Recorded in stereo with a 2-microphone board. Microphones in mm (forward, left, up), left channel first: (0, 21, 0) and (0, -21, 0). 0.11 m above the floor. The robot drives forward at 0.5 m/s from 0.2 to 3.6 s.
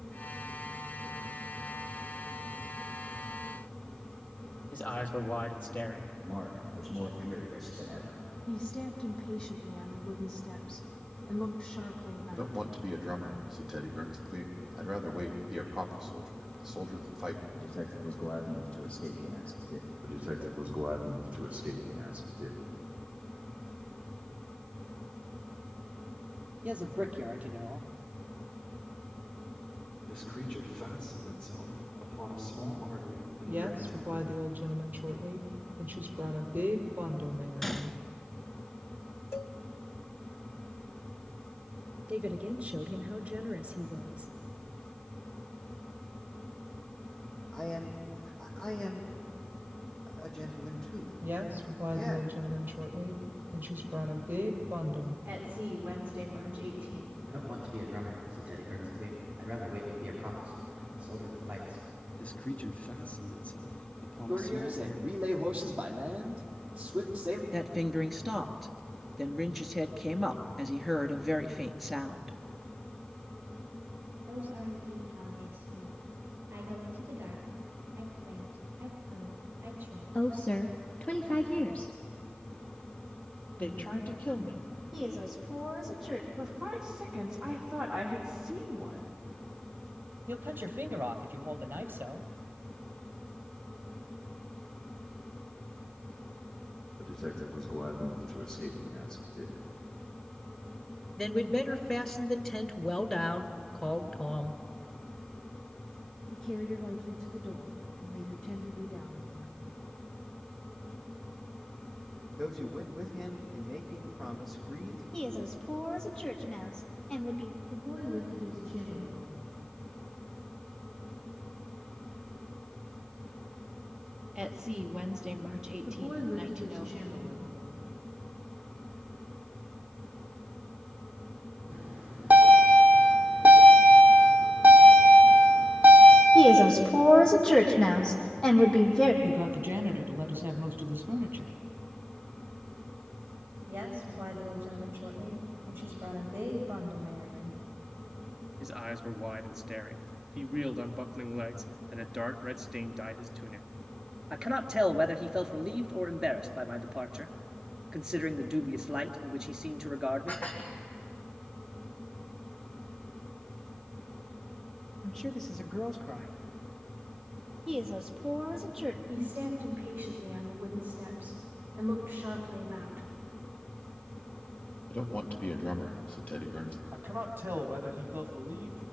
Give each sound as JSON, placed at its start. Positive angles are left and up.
{"t": 4.7, "sound": "a man speaking", "side_deg": 45, "distance_m": 3.5}
{"t": 6.2, "sound": "a man speaking", "side_deg": 0, "distance_m": 5.0}
{"t": 8.5, "sound": "a woman speaking", "side_deg": 20, "distance_m": 5.0}
{"t": 12.3, "sound": "a man speaking", "side_deg": -5, "distance_m": 4.5}
{"t": 17.6, "sound": "a man speaking", "side_deg": 30, "distance_m": 4.0}
{"t": 20.0, "sound": "a man speaking", "side_deg": -35, "distance_m": 6.0}
{"t": 26.6, "sound": "a man speaking", "side_deg": -30, "distance_m": 2.5}
{"t": 30.1, "sound": "a man speaking", "side_deg": 25, "distance_m": 9.0}
{"t": 33.5, "sound": "a woman speaking", "side_deg": -40, "distance_m": 3.5}
{"t": 37.6, "sound": "a gunshot", "side_deg": 10, "distance_m": 0.9}
{"t": 39.3, "sound": "a cowbell", "side_deg": 80, "distance_m": 1.2}
{"t": 42.1, "sound": "a woman speaking", "side_deg": -30, "distance_m": 1.6}
{"t": 47.5, "sound": "a man speaking", "side_deg": 15, "distance_m": 5.0}
{"t": 51.2, "sound": "a woman speaking", "side_deg": -50, "distance_m": 3.5}
{"t": 55.2, "sound": "a woman speaking", "side_deg": -40, "distance_m": 9.5}
{"t": 57.3, "sound": "a man speaking", "side_deg": -30, "distance_m": 9.0}
{"t": 62.2, "sound": "a man speaking", "side_deg": 35, "distance_m": 2.5}
{"t": 64.3, "sound": "a man speaking", "side_deg": -25, "distance_m": 4.0}
{"t": 67.5, "sound": "a woman speaking", "side_deg": 0, "distance_m": 1.7}
{"t": 74.3, "sound": "a woman speaking", "side_deg": -65, "distance_m": 10.0}
{"t": 80.1, "sound": "a woman speaking", "side_deg": 35, "distance_m": 1.6}
{"t": 83.6, "sound": "a woman speaking", "side_deg": 45, "distance_m": 3.5}
{"t": 84.9, "sound": "a woman speaking", "side_deg": 0, "distance_m": 6.0}
{"t": 86.4, "sound": "a woman speaking", "side_deg": -15, "distance_m": 7.0}
{"t": 90.3, "sound": "a man speaking", "side_deg": -55, "distance_m": 2.5}
{"t": 97.0, "sound": "a man speaking", "side_deg": 15, "distance_m": 7.0}
{"t": 101.2, "sound": "a man speaking", "side_deg": 15, "distance_m": 1.5}
{"t": 106.3, "sound": "a woman speaking", "side_deg": 20, "distance_m": 6.0}
{"t": 112.4, "sound": "a man speaking", "side_deg": 0, "distance_m": 4.5}
{"t": 115.1, "sound": "a woman speaking", "side_deg": 20, "distance_m": 3.0}
{"t": 117.7, "sound": "a woman speaking", "side_deg": -5, "distance_m": 6.0}
{"t": 124.3, "sound": "a woman speaking", "side_deg": -15, "distance_m": 3.0}
{"t": 125.8, "sound": "a woman speaking", "side_deg": -5, "distance_m": 8.5}
{"t": 131.7, "sound": "a bell", "side_deg": -35, "distance_m": 5.5}
{"t": 136.3, "sound": "a woman speaking", "side_deg": 15, "distance_m": 4.5}
{"t": 139.2, "sound": "a woman speaking", "side_deg": -55, "distance_m": 3.0}
{"t": 143.7, "sound": "a woman speaking", "side_deg": -55, "distance_m": 7.0}
{"t": 148.6, "sound": "a man speaking", "side_deg": -5, "distance_m": 1.5}
{"t": 154.3, "sound": "a man speaking", "side_deg": -15, "distance_m": 1.9}
{"t": 160.3, "sound": "dishes clattering", "side_deg": 40, "distance_m": 3.5}
{"t": 165.0, "sound": "a man speaking", "side_deg": 10, "distance_m": 2.0}
{"t": 167.7, "sound": "a woman speaking", "side_deg": -5, "distance_m": 2.5}
{"t": 169.1, "sound": "a woman speaking", "side_deg": -50, "distance_m": 9.5}
{"t": 174.9, "sound": "a man speaking", "side_deg": 35, "distance_m": 3.0}
{"t": 176.9, "sound": "a man speaking", "side_deg": -55, "distance_m": 4.0}